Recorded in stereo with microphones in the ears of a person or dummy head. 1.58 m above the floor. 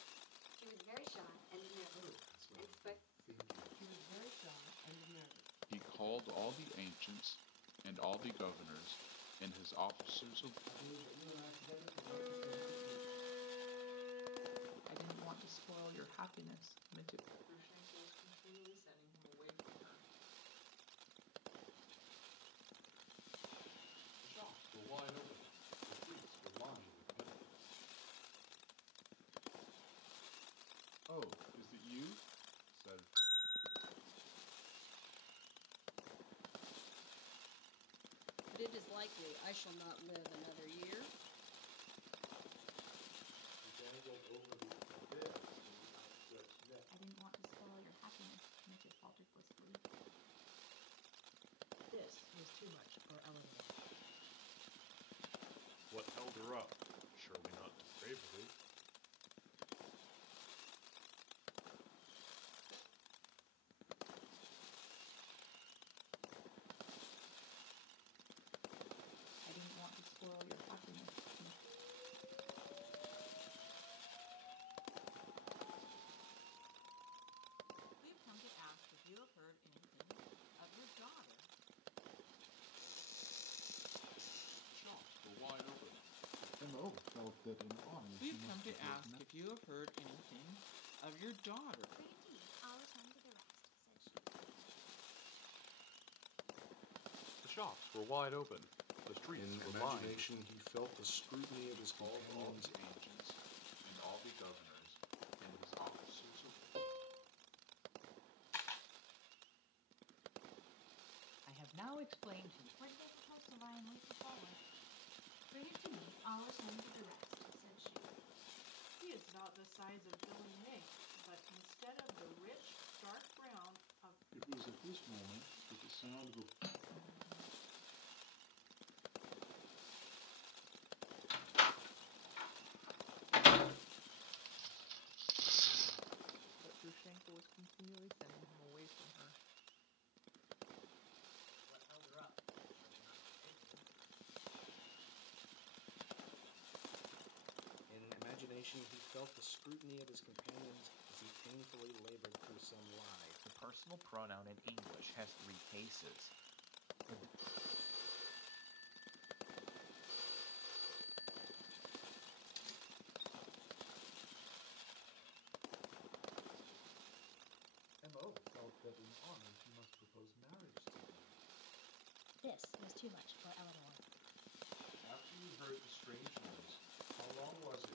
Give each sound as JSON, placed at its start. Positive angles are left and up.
{"t": 0.6, "sound": "a woman speaking", "side_deg": 70, "distance_m": 3.5}
{"t": 1.9, "sound": "a man speaking", "side_deg": 50, "distance_m": 5.0}
{"t": 3.8, "sound": "a woman speaking", "side_deg": 40, "distance_m": 1.8}
{"t": 5.7, "sound": "a man speaking", "side_deg": 45, "distance_m": 0.6}
{"t": 10.7, "sound": "a man speaking", "side_deg": 55, "distance_m": 3.0}
{"t": 12.0, "sound": "a flute", "side_deg": 85, "distance_m": 3.5}
{"t": 14.9, "sound": "a woman speaking", "side_deg": 75, "distance_m": 1.7}
{"t": 17.3, "sound": "a woman speaking", "side_deg": 70, "distance_m": 4.5}
{"t": 24.2, "sound": "a man speaking", "side_deg": 50, "distance_m": 2.5}
{"t": 31.1, "sound": "a man speaking", "side_deg": 65, "distance_m": 1.1}
{"t": 33.1, "sound": "a bell", "side_deg": -20, "distance_m": 0.6}
{"t": 38.5, "sound": "a woman speaking", "side_deg": 45, "distance_m": 1.0}
{"t": 43.6, "sound": "a man speaking", "side_deg": 70, "distance_m": 3.5}
{"t": 46.9, "sound": "a woman speaking", "side_deg": 30, "distance_m": 1.6}
{"t": 51.9, "sound": "a woman speaking", "side_deg": -55, "distance_m": 0.7}
{"t": 55.9, "sound": "a man speaking", "side_deg": 5, "distance_m": 0.8}
{"t": 62.7, "sound": "a snare drum", "side_deg": 45, "distance_m": 5.0}
{"t": 69.5, "sound": "a woman speaking", "side_deg": 40, "distance_m": 1.3}
{"t": 71.6, "sound": "an explosion", "side_deg": 50, "distance_m": 6.0}
{"t": 78.0, "sound": "a woman speaking", "side_deg": 85, "distance_m": 1.4}
{"t": 82.7, "sound": "crushing", "side_deg": 20, "distance_m": 0.9}
{"t": 84.7, "sound": "a man speaking", "side_deg": 75, "distance_m": 1.7}
{"t": 86.6, "sound": "a man speaking", "side_deg": 10, "distance_m": 1.5}
{"t": 88.2, "sound": "a woman speaking", "side_deg": 45, "distance_m": 0.9}
{"t": 92.0, "sound": "a woman speaking", "side_deg": 85, "distance_m": 1.2}
{"t": 97.4, "sound": "a man speaking", "side_deg": 15, "distance_m": 0.6}
{"t": 99.3, "sound": "a man speaking", "side_deg": 50, "distance_m": 1.0}
{"t": 101.7, "sound": "a man speaking", "side_deg": 80, "distance_m": 3.0}
{"t": 106.8, "sound": "a piano", "side_deg": -35, "distance_m": 0.5}
{"t": 108.5, "sound": "a camera shutter", "side_deg": 15, "distance_m": 0.9}
{"t": 111.5, "sound": "a man speaking", "side_deg": -5, "distance_m": 1.1}
{"t": 112.8, "sound": "a woman speaking", "side_deg": 25, "distance_m": 1.2}
{"t": 115.5, "sound": "a woman speaking", "side_deg": 55, "distance_m": 5.5}
{"t": 119.0, "sound": "a woman speaking", "side_deg": 45, "distance_m": 1.2}
{"t": 124.3, "sound": "a man speaking", "side_deg": 25, "distance_m": 2.0}
{"t": 126.6, "sound": "cutlery clinking", "side_deg": 25, "distance_m": 1.7}
{"t": 131.3, "sound": "a door slam", "side_deg": 35, "distance_m": 0.5}
{"t": 134.3, "sound": "tearing paper", "side_deg": -65, "distance_m": 0.7}
{"t": 136.6, "sound": "a woman speaking", "side_deg": 10, "distance_m": 0.5}
{"t": 141.7, "sound": "a man speaking", "side_deg": 80, "distance_m": 5.0}
{"t": 147.9, "sound": "a man speaking", "side_deg": 40, "distance_m": 0.9}
{"t": 153.4, "sound": "a man speaking", "side_deg": -15, "distance_m": 0.6}
{"t": 157.4, "sound": "a phone ringing", "side_deg": 55, "distance_m": 3.5}
{"t": 162.5, "sound": "keys jangling", "side_deg": 25, "distance_m": 3.0}
{"t": 168.0, "sound": "a man speaking", "side_deg": 50, "distance_m": 1.9}
{"t": 172.4, "sound": "a woman speaking", "side_deg": 80, "distance_m": 0.9}
{"t": 175.0, "sound": "a man speaking", "side_deg": 55, "distance_m": 4.0}